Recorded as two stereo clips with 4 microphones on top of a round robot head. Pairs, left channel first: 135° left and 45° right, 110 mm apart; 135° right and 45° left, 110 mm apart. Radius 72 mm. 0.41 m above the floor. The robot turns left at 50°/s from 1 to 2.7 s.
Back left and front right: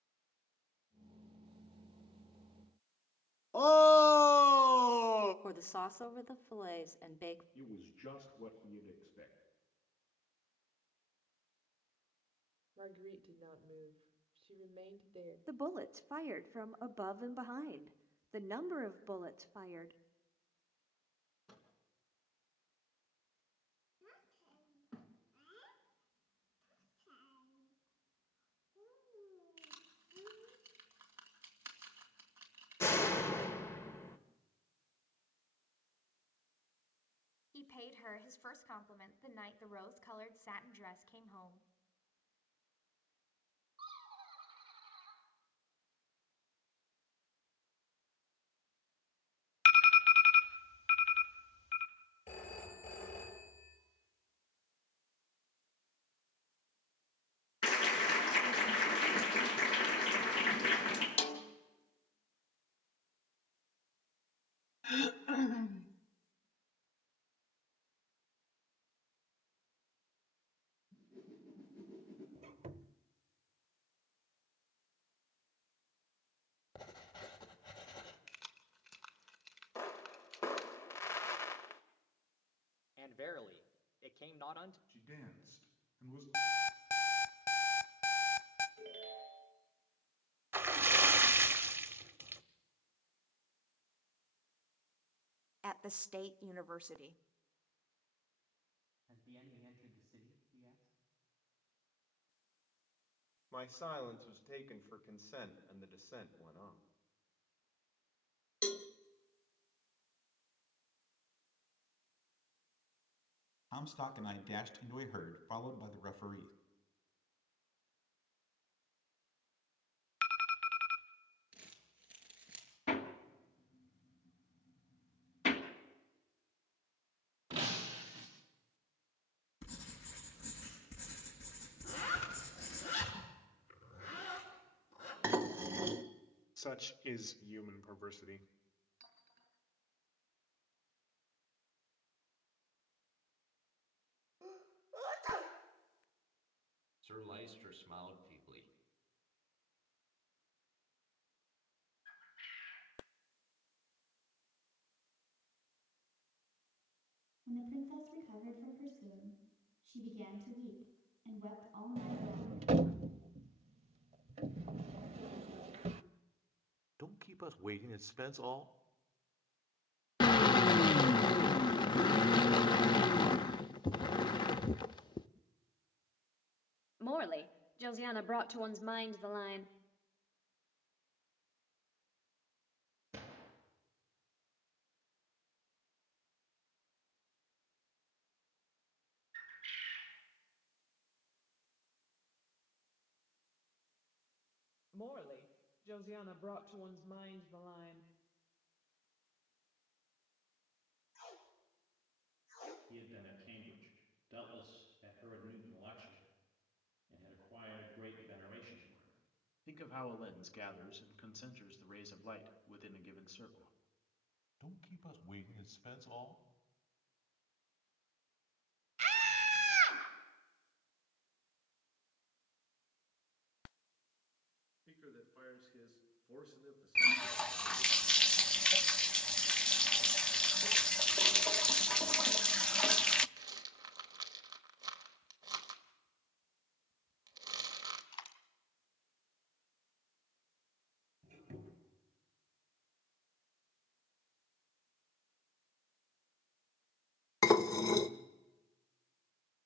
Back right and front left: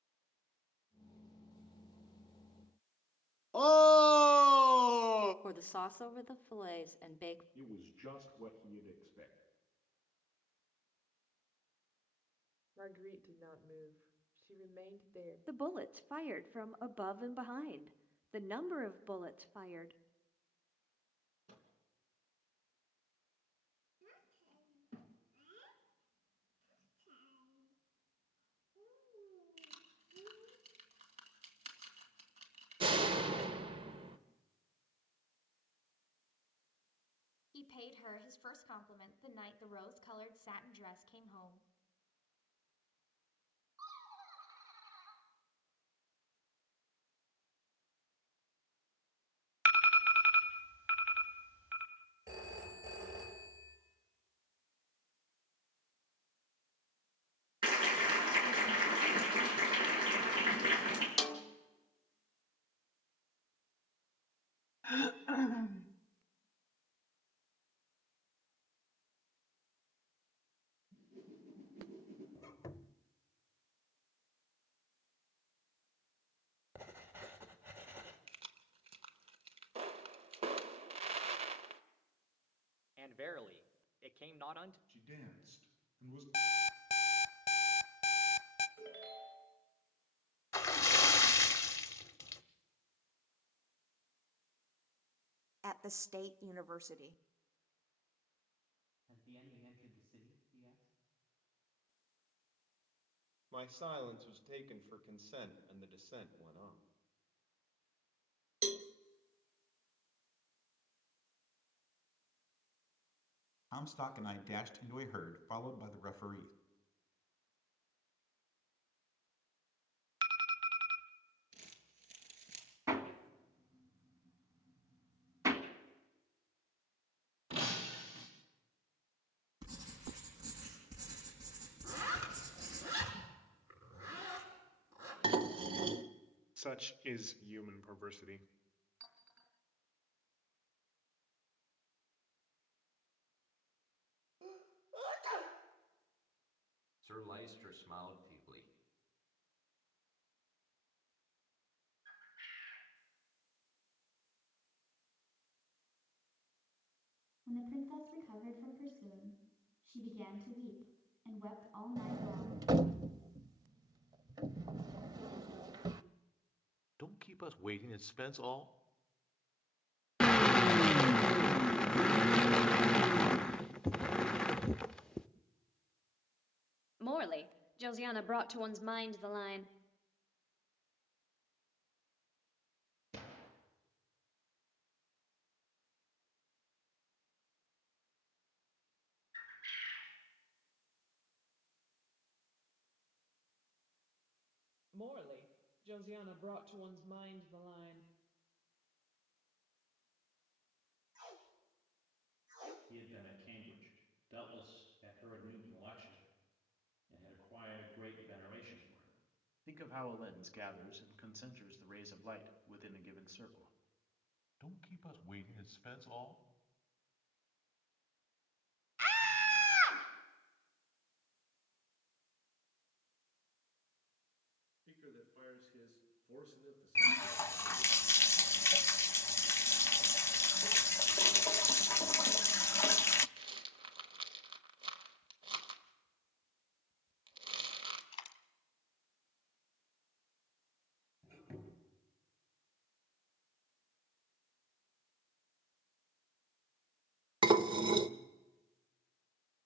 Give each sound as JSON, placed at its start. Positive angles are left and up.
{"t": 3.5, "sound": "a shout", "azimuth_deg": 160, "distance_m": 0.8}
{"t": 5.4, "sound": "a woman speaking", "azimuth_deg": 170, "distance_m": 1.0}
{"t": 7.5, "sound": "a man speaking", "azimuth_deg": 110, "distance_m": 3.5}
{"t": 12.8, "sound": "a woman speaking", "azimuth_deg": -20, "distance_m": 1.5}
{"t": 15.5, "sound": "a woman speaking", "azimuth_deg": -10, "distance_m": 0.9}
{"t": 21.5, "sound": "a microwave", "azimuth_deg": 45, "distance_m": 4.0}
{"t": 24.0, "sound": "a child speaking", "azimuth_deg": 45, "distance_m": 3.0}
{"t": 29.6, "sound": "keys jangling", "azimuth_deg": 25, "distance_m": 2.5}
{"t": 32.8, "sound": "a door slam", "azimuth_deg": 70, "distance_m": 1.3}
{"t": 37.5, "sound": "a woman speaking", "azimuth_deg": -170, "distance_m": 1.3}
{"t": 43.8, "sound": "laughter", "azimuth_deg": -10, "distance_m": 2.5}
{"t": 49.6, "sound": "an alarm", "azimuth_deg": 120, "distance_m": 2.0}
{"t": 52.3, "sound": "a phone ringing", "azimuth_deg": 105, "distance_m": 7.0}
{"t": 57.6, "sound": "a clap", "azimuth_deg": 90, "distance_m": 6.0}
{"t": 61.2, "sound": "a snare drum", "azimuth_deg": 140, "distance_m": 2.0}
{"t": 64.8, "sound": "throat clearing", "azimuth_deg": 155, "distance_m": 0.6}
{"t": 70.9, "sound": "a whoosh", "azimuth_deg": 55, "distance_m": 9.5}
{"t": 72.3, "sound": "a squeak", "azimuth_deg": -75, "distance_m": 0.7}
{"t": 76.8, "sound": "writing", "azimuth_deg": 110, "distance_m": 2.0}
{"t": 78.3, "sound": "keys jangling", "azimuth_deg": 45, "distance_m": 0.9}
{"t": 79.8, "sound": "a pop", "azimuth_deg": 70, "distance_m": 0.9}
{"t": 83.0, "sound": "a man speaking", "azimuth_deg": 115, "distance_m": 1.0}
{"t": 84.9, "sound": "a man speaking", "azimuth_deg": 65, "distance_m": 4.0}
{"t": 86.3, "sound": "an alarm clock", "azimuth_deg": -160, "distance_m": 0.9}
{"t": 88.8, "sound": "a ringtone", "azimuth_deg": -20, "distance_m": 4.0}
{"t": 90.5, "sound": "a splash", "azimuth_deg": -100, "distance_m": 0.9}
{"t": 95.6, "sound": "a woman speaking", "azimuth_deg": 20, "distance_m": 0.8}
{"t": 99.1, "sound": "a man speaking", "azimuth_deg": 15, "distance_m": 3.5}
{"t": 103.5, "sound": "a man speaking", "azimuth_deg": 70, "distance_m": 2.0}
{"t": 108.6, "sound": "a cowbell", "azimuth_deg": 55, "distance_m": 1.1}
{"t": 113.7, "sound": "a man speaking", "azimuth_deg": 170, "distance_m": 1.9}
{"t": 120.2, "sound": "an alarm", "azimuth_deg": 60, "distance_m": 1.0}
{"t": 121.5, "sound": "crumpling", "azimuth_deg": 30, "distance_m": 3.0}
{"t": 122.9, "sound": "hammering", "azimuth_deg": 110, "distance_m": 1.6}
{"t": 127.5, "sound": "breaking glass", "azimuth_deg": 10, "distance_m": 6.0}
{"t": 129.6, "sound": "writing", "azimuth_deg": 100, "distance_m": 7.0}
{"t": 131.8, "sound": "a zipper", "azimuth_deg": 110, "distance_m": 6.5}
{"t": 135.2, "sound": "dishes clattering", "azimuth_deg": 20, "distance_m": 1.2}
{"t": 136.6, "sound": "a man speaking", "azimuth_deg": 120, "distance_m": 1.5}
{"t": 139.0, "sound": "a clink", "azimuth_deg": -30, "distance_m": 4.0}
{"t": 144.4, "sound": "a sneeze", "azimuth_deg": 15, "distance_m": 1.6}
{"t": 147.0, "sound": "a man speaking", "azimuth_deg": -10, "distance_m": 3.0}
{"t": 152.1, "sound": "a bird", "azimuth_deg": 95, "distance_m": 3.0}
{"t": 157.5, "sound": "a woman speaking", "azimuth_deg": -25, "distance_m": 4.5}
{"t": 162.0, "sound": "a sliding door", "azimuth_deg": -10, "distance_m": 0.5}
{"t": 167.0, "sound": "a man speaking", "azimuth_deg": -70, "distance_m": 0.9}
{"t": 170.2, "sound": "a drill", "azimuth_deg": 145, "distance_m": 0.6}
{"t": 177.0, "sound": "a woman speaking", "azimuth_deg": 135, "distance_m": 1.0}
{"t": 183.1, "sound": "a gunshot", "azimuth_deg": 20, "distance_m": 4.5}
{"t": 189.3, "sound": "a bird", "azimuth_deg": -5, "distance_m": 4.5}
{"t": 194.9, "sound": "a woman speaking", "azimuth_deg": 70, "distance_m": 1.6}
{"t": 201.2, "sound": "tape being pulled", "azimuth_deg": 100, "distance_m": 5.0}
{"t": 202.9, "sound": "a man speaking", "azimuth_deg": 10, "distance_m": 8.0}
{"t": 209.7, "sound": "a man speaking", "azimuth_deg": 115, "distance_m": 3.0}
{"t": 214.6, "sound": "a man speaking", "azimuth_deg": 150, "distance_m": 3.5}
{"t": 219.0, "sound": "a scream", "azimuth_deg": -25, "distance_m": 3.0}
{"t": 224.9, "sound": "a man speaking", "azimuth_deg": 40, "distance_m": 5.5}
{"t": 226.9, "sound": "a running tap", "azimuth_deg": -155, "distance_m": 0.5}
{"t": 233.4, "sound": "a rattle", "azimuth_deg": 10, "distance_m": 1.2}
{"t": 238.1, "sound": "a dropped coin", "azimuth_deg": 180, "distance_m": 1.3}
{"t": 241.2, "sound": "a squeak", "azimuth_deg": -20, "distance_m": 5.5}
{"t": 247.4, "sound": "dishes clattering", "azimuth_deg": 80, "distance_m": 1.0}